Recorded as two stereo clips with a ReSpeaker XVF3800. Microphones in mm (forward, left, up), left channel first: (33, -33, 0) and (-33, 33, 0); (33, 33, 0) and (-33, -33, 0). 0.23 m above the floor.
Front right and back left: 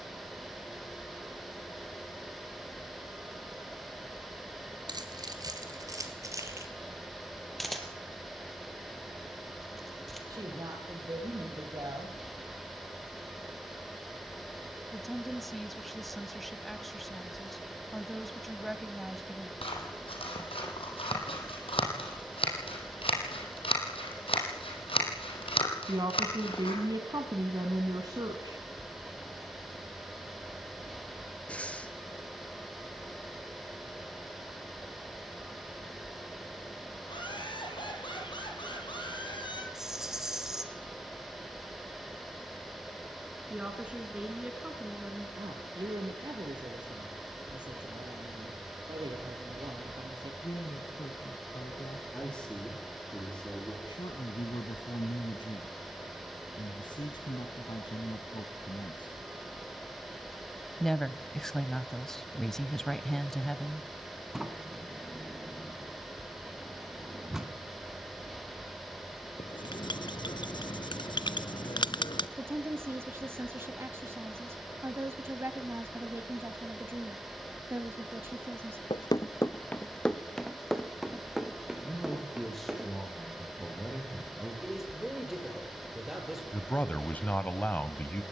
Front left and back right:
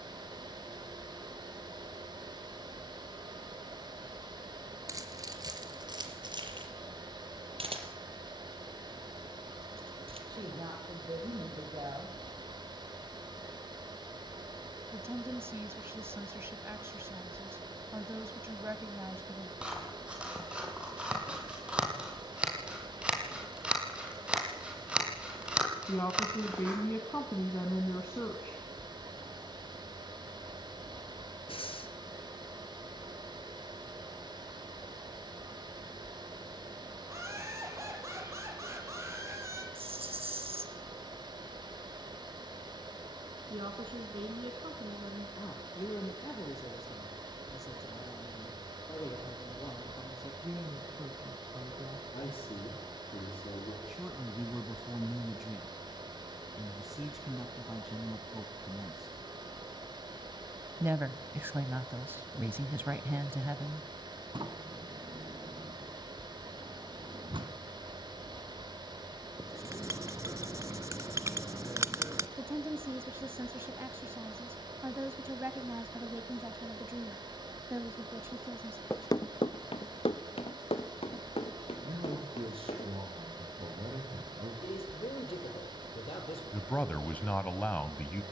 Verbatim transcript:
She's not forbidden him to go. The tendencies which the censorship exercises are those which are recognized for the The officers daily accompany them in their search. The officers daily accompany them. Ah, you're in the cavalry service now, I said to my landlady, by way of helping warm the conversation. Yes, perfect, apologize. I see. Pretty sober. Shortly we were before New Madrid. It was a siege conducted by General Pope the ninth. Never, exclaimed Athos, raising his right hand to heaven. The tendencies which the censorship exercises are those which are recognized by the waking judgment of the dreamer, those with which he fills himself. My heart feels strong and poetic and eloquent. It is very difficult without this. The brother was not allowed the youth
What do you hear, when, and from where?
4.9 s keys jangling: 170° left, 3 m; by 6.7 s 165° right, 4.5 m
7.6 s a camera shutter: 135° right, 5 m
10.3 s a woman speaking: 175° right, 8.5 m
14.9 s a woman speaking: 130° right, 1.6 m
19.6 s scissors: 55° right, 6.5 m
25.9 s a woman speaking: 100° left, 2.5 m
31.5 s breathing: 30° left, 2.0 m
37.0 s laughter: 75° right, 7.5 m
39.8 s a rattle: 140° right, 2.5 m
43.5 s a woman speaking: 150° right, 3.5 m
45.4 s a man speaking: 95° left, 7 m
50.4 s a woman speaking: 80° right, 2 m
52.1 s a man speaking: 35° left, 7.5 m
53.9 s a man speaking: 50° right, 1.9 m
60.8 s a woman speaking: 125° right, 1.0 m
64.3 s a sliding door: 140° right, 2.5 m
69.4 s writing: 75° right, 0.8 m
72.4 s a woman speaking: straight behind, 1.2 m
78.9 s running footsteps: 20° right, 0.8 m; by 82.8 s 50° left, 6 m
81.8 s a man speaking: 135° right, 8 m
84.6 s a man speaking: 50° left, 7.5 m
86.5 s a man speaking: straight ahead, 1.3 m